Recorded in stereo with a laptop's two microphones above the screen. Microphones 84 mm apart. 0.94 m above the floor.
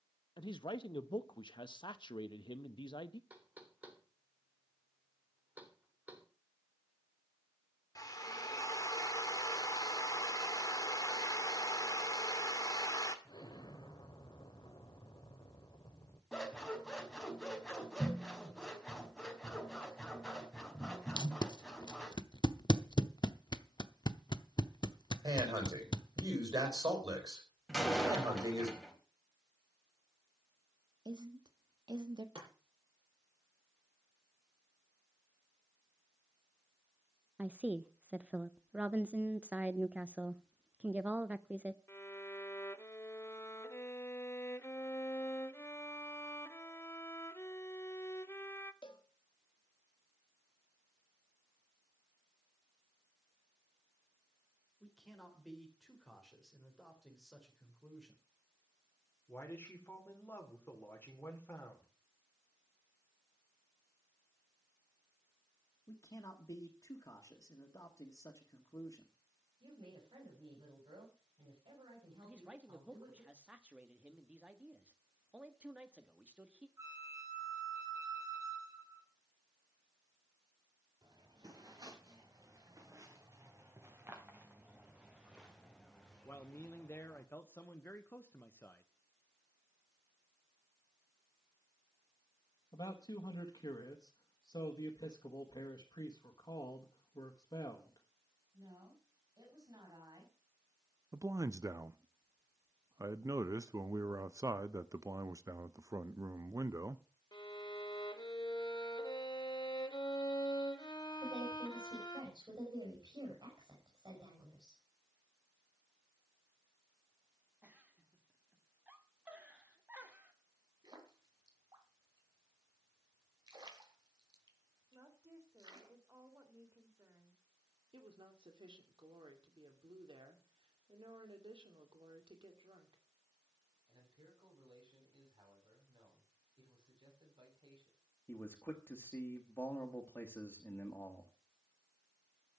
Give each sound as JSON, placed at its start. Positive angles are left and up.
{"t": 0.4, "sound": "a man speaking", "side_deg": 70, "distance_m": 0.7}
{"t": 3.3, "sound": "knocking", "side_deg": -20, "distance_m": 3.5}
{"t": 8.0, "sound": "a drill", "side_deg": 45, "distance_m": 1.6}
{"t": 13.2, "sound": "an explosion", "side_deg": 55, "distance_m": 1.5}
{"t": 16.3, "sound": "scissors", "side_deg": 10, "distance_m": 4.5}
{"t": 21.2, "sound": "tape being pulled", "side_deg": 60, "distance_m": 0.7}
{"t": 25.2, "sound": "a man speaking", "side_deg": -55, "distance_m": 4.5}
{"t": 27.7, "sound": "a door slam", "side_deg": 0, "distance_m": 5.0}
{"t": 31.1, "sound": "a woman speaking", "side_deg": -60, "distance_m": 1.6}
{"t": 32.4, "sound": "chopping", "side_deg": -80, "distance_m": 8.5}
{"t": 37.4, "sound": "a woman speaking", "side_deg": -15, "distance_m": 0.6}
{"t": 41.9, "sound": "a violin", "side_deg": 30, "distance_m": 0.9}
{"t": 48.8, "sound": "a cowbell", "side_deg": 70, "distance_m": 1.7}
{"t": 54.8, "sound": "a man speaking", "side_deg": 5, "distance_m": 4.5}
{"t": 59.3, "sound": "a man speaking", "side_deg": 20, "distance_m": 4.0}
{"t": 65.9, "sound": "a man speaking", "side_deg": 45, "distance_m": 1.5}
{"t": 69.6, "sound": "a woman speaking", "side_deg": -85, "distance_m": 8.0}
{"t": 72.2, "sound": "a man speaking", "side_deg": -15, "distance_m": 1.9}
{"t": 76.8, "sound": "a flute", "side_deg": -35, "distance_m": 2.5}
{"t": 81.0, "sound": "footsteps", "side_deg": -55, "distance_m": 6.0}
{"t": 86.2, "sound": "a man speaking", "side_deg": 25, "distance_m": 0.9}
{"t": 92.7, "sound": "a man speaking", "side_deg": 60, "distance_m": 1.5}
{"t": 98.5, "sound": "a woman speaking", "side_deg": -50, "distance_m": 4.0}
{"t": 101.1, "sound": "a man speaking", "side_deg": -40, "distance_m": 0.6}
{"t": 107.3, "sound": "a violin", "side_deg": 60, "distance_m": 1.3}
{"t": 111.2, "sound": "a woman speaking", "side_deg": -60, "distance_m": 5.5}
{"t": 117.6, "sound": "a giggle", "side_deg": -15, "distance_m": 2.5}
{"t": 120.8, "sound": "a splash", "side_deg": -55, "distance_m": 3.0}
{"t": 124.9, "sound": "a woman speaking", "side_deg": -35, "distance_m": 2.5}
{"t": 127.9, "sound": "a woman speaking", "side_deg": -80, "distance_m": 2.5}
{"t": 133.9, "sound": "a man speaking", "side_deg": -75, "distance_m": 8.0}
{"t": 138.3, "sound": "a man speaking", "side_deg": 30, "distance_m": 1.2}